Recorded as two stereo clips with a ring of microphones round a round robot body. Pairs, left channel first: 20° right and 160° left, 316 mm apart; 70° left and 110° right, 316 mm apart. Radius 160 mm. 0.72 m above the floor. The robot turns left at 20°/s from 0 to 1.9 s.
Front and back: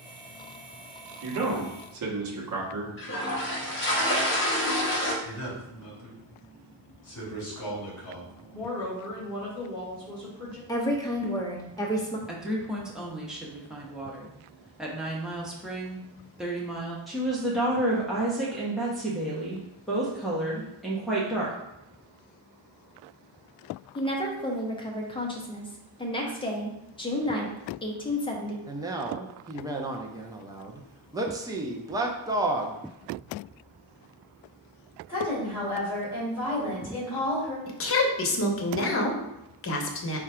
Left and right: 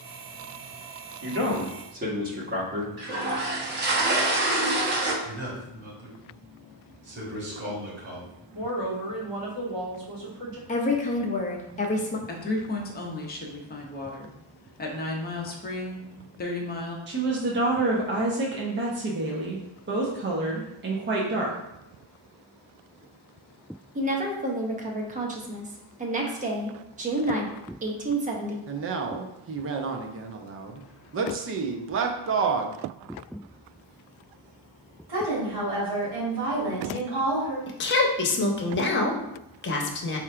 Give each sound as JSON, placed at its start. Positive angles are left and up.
{"t": 1.2, "sound": "a man speaking", "azimuth_deg": -160, "distance_m": 1.1}
{"t": 3.0, "sound": "a toilet flushing", "azimuth_deg": -65, "distance_m": 1.0}
{"t": 5.2, "sound": "a man speaking", "azimuth_deg": -60, "distance_m": 1.8}
{"t": 8.5, "sound": "a woman speaking", "azimuth_deg": -95, "distance_m": 2.0}
{"t": 10.7, "sound": "a woman speaking", "azimuth_deg": 40, "distance_m": 0.5}
{"t": 12.3, "sound": "a woman speaking", "azimuth_deg": 70, "distance_m": 0.8}
{"t": 17.1, "sound": "a woman speaking", "azimuth_deg": -110, "distance_m": 0.8}
{"t": 23.9, "sound": "a woman speaking", "azimuth_deg": -80, "distance_m": 0.7}
{"t": 28.7, "sound": "a man speaking", "azimuth_deg": -130, "distance_m": 0.6}
{"t": 35.1, "sound": "a woman speaking", "azimuth_deg": -100, "distance_m": 2.5}
{"t": 37.7, "sound": "a woman speaking", "azimuth_deg": 20, "distance_m": 0.8}